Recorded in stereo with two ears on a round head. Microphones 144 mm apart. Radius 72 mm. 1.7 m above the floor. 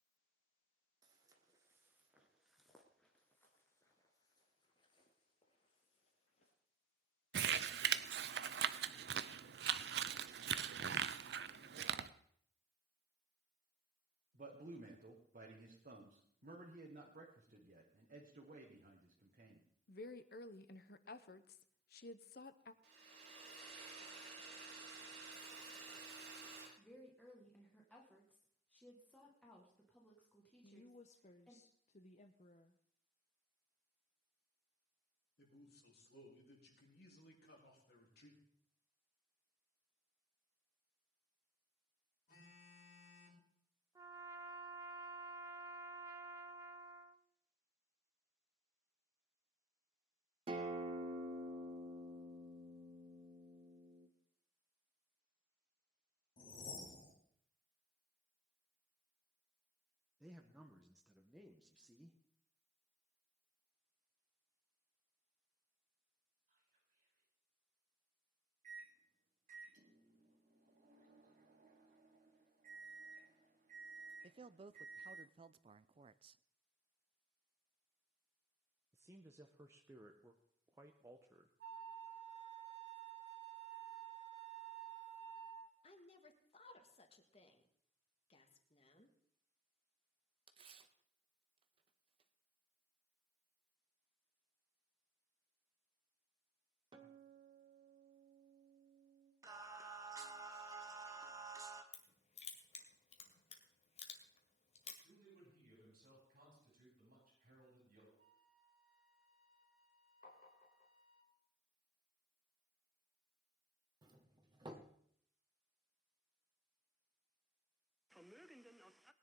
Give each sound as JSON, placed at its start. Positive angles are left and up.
{"t": 1.0, "sound": "footsteps", "side_deg": -25, "distance_m": 1.8}
{"t": 7.3, "sound": "crumpling", "side_deg": -75, "distance_m": 0.6}
{"t": 14.3, "sound": "a man speaking", "side_deg": -50, "distance_m": 1.7}
{"t": 19.9, "sound": "a woman speaking", "side_deg": 60, "distance_m": 0.9}
{"t": 22.8, "sound": "a hair dryer", "side_deg": -70, "distance_m": 3.5}
{"t": 26.8, "sound": "a woman speaking", "side_deg": 10, "distance_m": 1.9}
{"t": 30.6, "sound": "a woman speaking", "side_deg": 45, "distance_m": 0.8}
{"t": 35.4, "sound": "a man speaking", "side_deg": 70, "distance_m": 3.5}
{"t": 42.3, "sound": "a phone buzzing", "side_deg": 60, "distance_m": 7.0}
{"t": 44.0, "sound": "a trumpet", "side_deg": -20, "distance_m": 0.9}
{"t": 50.5, "sound": "a guitar", "side_deg": -35, "distance_m": 1.5}
{"t": 56.4, "sound": "a whoosh", "side_deg": 60, "distance_m": 3.0}
{"t": 60.2, "sound": "a man speaking", "side_deg": -5, "distance_m": 1.1}
{"t": 66.5, "sound": "whispering", "side_deg": -55, "distance_m": 8.0}
{"t": 68.6, "sound": "a microwave", "side_deg": -55, "distance_m": 2.0}
{"t": 74.2, "sound": "a man speaking", "side_deg": -35, "distance_m": 0.5}
{"t": 78.9, "sound": "a man speaking", "side_deg": -15, "distance_m": 0.8}
{"t": 81.6, "sound": "a flute", "side_deg": -80, "distance_m": 2.5}
{"t": 85.8, "sound": "a woman speaking", "side_deg": 35, "distance_m": 1.6}
{"t": 90.5, "sound": "tearing paper", "side_deg": -35, "distance_m": 1.1}
{"t": 96.9, "sound": "a guitar", "side_deg": -30, "distance_m": 1.8}
{"t": 99.4, "sound": "singing", "side_deg": -20, "distance_m": 1.5}
{"t": 101.9, "sound": "crushing", "side_deg": 40, "distance_m": 1.8}
{"t": 105.0, "sound": "a man speaking", "side_deg": -60, "distance_m": 8.0}
{"t": 108.2, "sound": "a flute", "side_deg": -60, "distance_m": 2.5}
{"t": 110.2, "sound": "tapping", "side_deg": 55, "distance_m": 2.5}
{"t": 114.0, "sound": "a doorbell", "side_deg": -25, "distance_m": 1.4}
{"t": 118.1, "sound": "a man speaking", "side_deg": 0, "distance_m": 0.8}